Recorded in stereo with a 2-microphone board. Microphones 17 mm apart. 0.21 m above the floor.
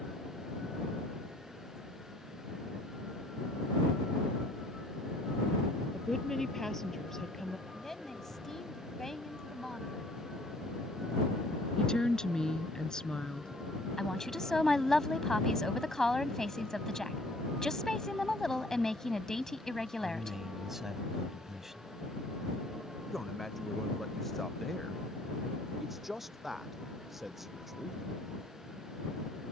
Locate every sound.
5.9 s a woman speaking: 25° left (ahead or behind)
7.7 s a woman speaking: 20° left (ahead or behind)
11.8 s a woman speaking: 45° left (ahead or behind)
14.0 s a woman speaking: 25° left (ahead or behind)
20.0 s a man speaking: 20° right (ahead or behind)
23.1 s a man speaking: 10° left (ahead or behind)
25.8 s a man speaking: 15° right (ahead or behind)